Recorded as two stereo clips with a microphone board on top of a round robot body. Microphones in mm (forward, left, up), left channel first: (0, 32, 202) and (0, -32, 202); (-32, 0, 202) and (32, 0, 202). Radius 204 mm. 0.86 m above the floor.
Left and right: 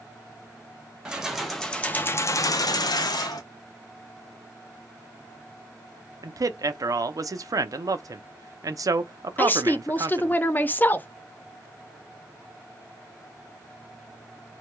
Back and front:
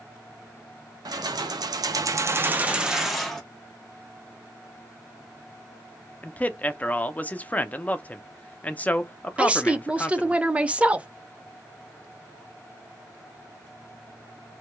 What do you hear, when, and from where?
1.1 s keys jangling: 10° right, 0.7 m; by 3.4 s 95° left, 0.8 m
6.2 s a man speaking: 115° right, 0.6 m
9.4 s a woman speaking: 55° left, 0.6 m